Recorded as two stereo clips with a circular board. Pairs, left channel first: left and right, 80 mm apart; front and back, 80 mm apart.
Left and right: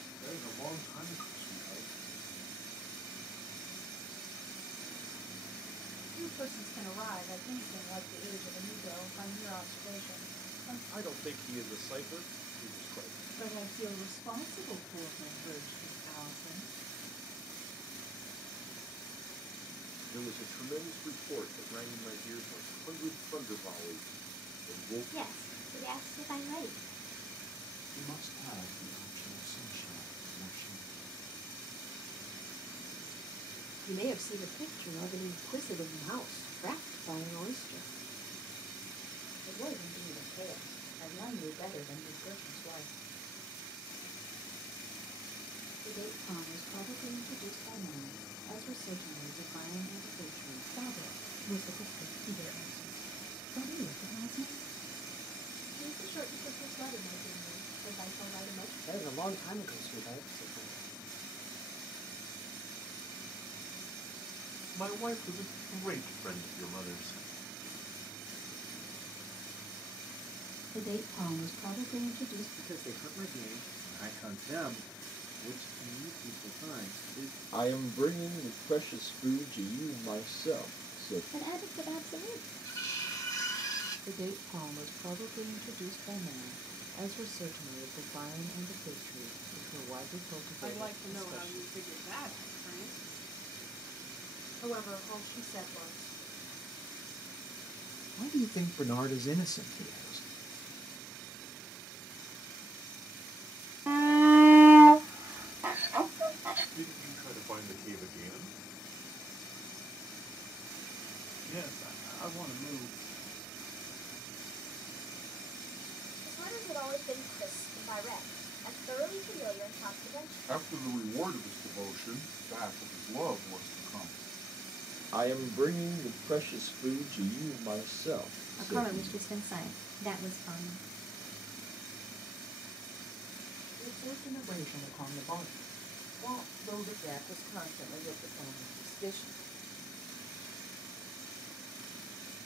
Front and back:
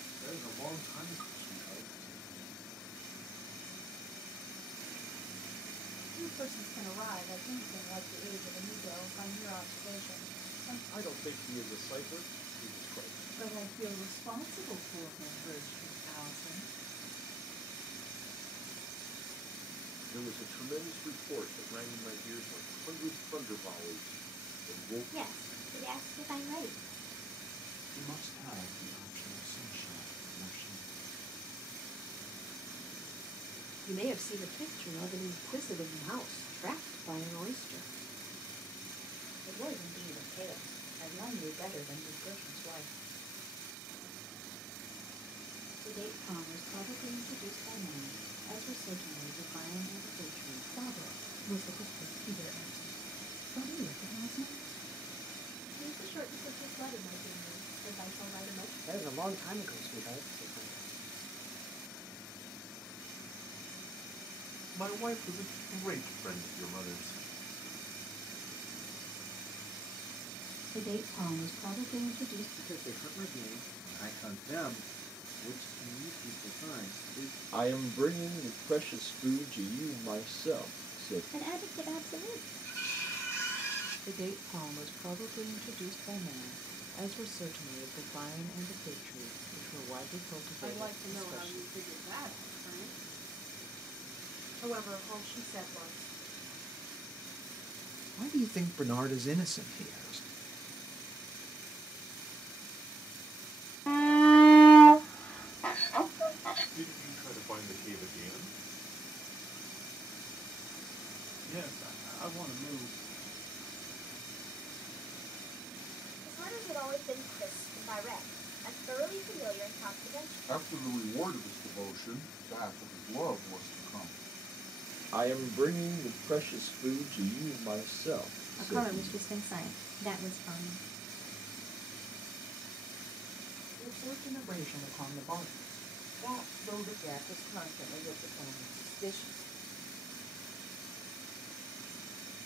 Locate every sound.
0.2 s a man speaking: 50° left, 1.8 m
6.2 s a woman speaking: 25° left, 1.1 m
10.9 s a man speaking: 5° right, 0.6 m
13.4 s a woman speaking: 40° left, 1.6 m
20.1 s a man speaking: 110° left, 0.8 m
25.1 s a woman speaking: 130° left, 1.2 m
27.9 s a man speaking: 60° left, 1.5 m
33.9 s a woman speaking: 75° left, 1.3 m
39.5 s a woman speaking: 85° left, 1.6 m
45.8 s a woman speaking: 80° left, 1.5 m
50.8 s a woman speaking: 30° left, 1.2 m
55.8 s a woman speaking: 55° left, 1.2 m
58.9 s a man speaking: 105° left, 0.6 m
64.8 s a man speaking: 35° left, 1.0 m
70.7 s a woman speaking: 65° left, 1.1 m
72.6 s a man speaking: 35° right, 0.6 m
77.5 s a man speaking: 80° left, 0.7 m
81.3 s a woman speaking: 70° left, 1.3 m
82.7 s cutlery clinking: 50° left, 1.6 m
84.1 s a woman speaking: 100° right, 0.6 m
90.6 s a woman speaking: 175° left, 0.7 m
94.6 s a woman speaking: 105° left, 1.3 m
98.2 s a man speaking: 90° left, 0.5 m
103.9 s a shout: 55° right, 0.6 m
106.8 s a man speaking: 65° right, 1.0 m
111.5 s a man speaking: 115° left, 1.0 m
116.2 s a woman speaking: 70° left, 1.5 m
120.5 s a man speaking: 15° right, 0.8 m
125.1 s a man speaking: 130° right, 0.7 m
128.6 s a woman speaking: 135° right, 0.7 m
133.8 s a woman speaking: 90° left, 1.6 m
137.0 s a woman speaking: 30° left, 1.0 m